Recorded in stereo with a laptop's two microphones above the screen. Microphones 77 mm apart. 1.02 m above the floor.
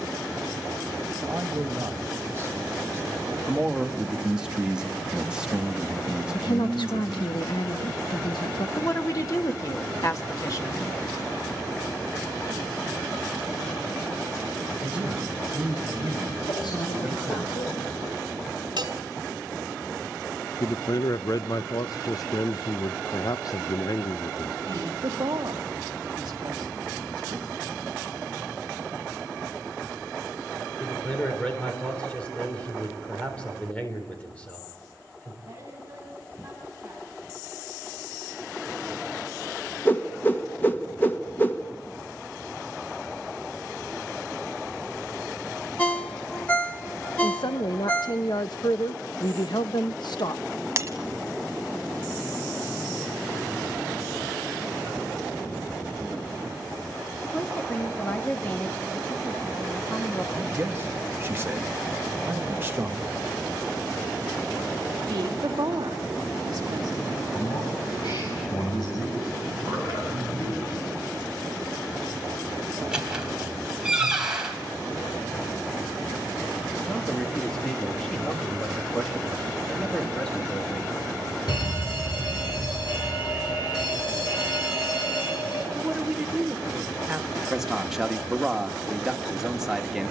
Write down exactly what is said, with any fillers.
The more with the industries that strongly I cannot describe to you what you know. But what are we to do with you? Asked the fisherman. Could the planner have read my thoughts just then? She would perhaps have been angry with him. Good ball. If the planner had read my thoughts just then, he would perhaps have been angry with himself. And suddenly, not ten yards further, we beheld them stop. Yes, she said. I am strong. Eat the ball. Malcolm repeated statements she welcomed, but her questions had never impressed her greatly. But what are we to do with you? Asked Preston, shouting hurrah to lead up to his own side again.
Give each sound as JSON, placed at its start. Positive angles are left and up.
{"t": 1.3, "sound": "a man speaking", "side_deg": -30, "distance_m": 1.5}
{"t": 3.5, "sound": "a man speaking", "side_deg": -15, "distance_m": 1.2}
{"t": 6.3, "sound": "a woman speaking", "side_deg": 70, "distance_m": 1.3}
{"t": 8.8, "sound": "a woman speaking", "side_deg": 45, "distance_m": 1.6}
{"t": 14.8, "sound": "a man speaking", "side_deg": -15, "distance_m": 5.0}
{"t": 16.5, "sound": "a woman speaking", "side_deg": 80, "distance_m": 5.0}
{"t": 18.8, "sound": "a bell", "side_deg": -80, "distance_m": 2.0}
{"t": 20.6, "sound": "a man speaking", "side_deg": 50, "distance_m": 0.6}
{"t": 24.7, "sound": "a woman speaking", "side_deg": -75, "distance_m": 1.6}
{"t": 30.8, "sound": "a man speaking", "side_deg": 15, "distance_m": 4.0}
{"t": 35.5, "sound": "a woman speaking", "side_deg": -30, "distance_m": 7.5}
{"t": 39.9, "sound": "a whoosh", "side_deg": 25, "distance_m": 1.3}
{"t": 45.8, "sound": "a ringtone", "side_deg": 20, "distance_m": 0.6}
{"t": 47.2, "sound": "a woman speaking", "side_deg": 65, "distance_m": 0.7}
{"t": 50.8, "sound": "breaking glass", "side_deg": -40, "distance_m": 1.3}
{"t": 57.3, "sound": "a woman speaking", "side_deg": 30, "distance_m": 1.4}
{"t": 60.4, "sound": "a man speaking", "side_deg": -30, "distance_m": 1.0}
{"t": 65.1, "sound": "a woman speaking", "side_deg": -60, "distance_m": 2.5}
{"t": 67.3, "sound": "a man speaking", "side_deg": 60, "distance_m": 6.5}
{"t": 72.8, "sound": "a squeak", "side_deg": -10, "distance_m": 2.5}
{"t": 76.8, "sound": "a man speaking", "side_deg": 10, "distance_m": 1.6}
{"t": 81.5, "sound": "a fire alarm", "side_deg": 70, "distance_m": 6.5}
{"t": 85.8, "sound": "a woman speaking", "side_deg": -15, "distance_m": 0.8}
{"t": 87.3, "sound": "a man speaking", "side_deg": -5, "distance_m": 1.3}